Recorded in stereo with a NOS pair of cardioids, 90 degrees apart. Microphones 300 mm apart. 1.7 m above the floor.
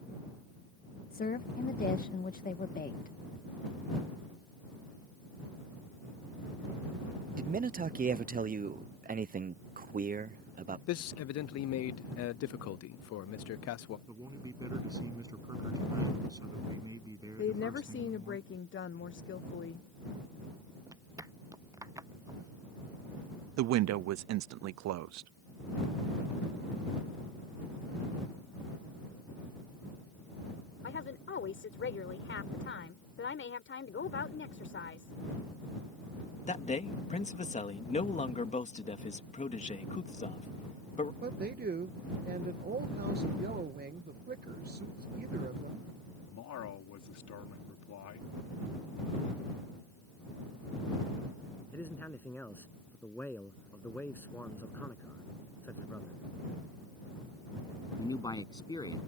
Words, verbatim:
Serve in the dish in which they were baked. Did Minotaki ever tell you anything queer about... This evidently made uh, difficulty for Mister Caswell. But won't it be better to see Mister Perker's plan so that they may be there? They've never seen a breaking done more skillfully. The window was instantly closed. My husband always sits regularly half the time, but I may have time to go about and exercise. That day, Prince Vasily no longer boasted of his protege Kutuzov, but... But they do, and an old house of Yellow Wing, the Flicker, suits either of them. Tomorrow, was the startling reply. It isn't anything else but the wail of the wave swarms of Konakar, said his brother. He knew by experience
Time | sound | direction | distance
1.1 | a woman speaking | 30° left | ?
7.4 | a man speaking | 30° right | ?
10.9 | a man speaking | 60° left | ?
14.1 | a man speaking | 10° right | ?
17.4 | a woman speaking | 40° left | ?
20.9 | footsteps | 10° right | ?
23.6 | a woman speaking | 65° right | ?
30.8 | a woman speaking | 40° left | ?
36.5 | a man speaking | 25° left | ?
41.2 | a man speaking | 30° right | ?
46.3 | a man speaking | 70° left | ?
51.7 | a man speaking | 5° left | ?
58.0 | a man speaking | 15° left | ?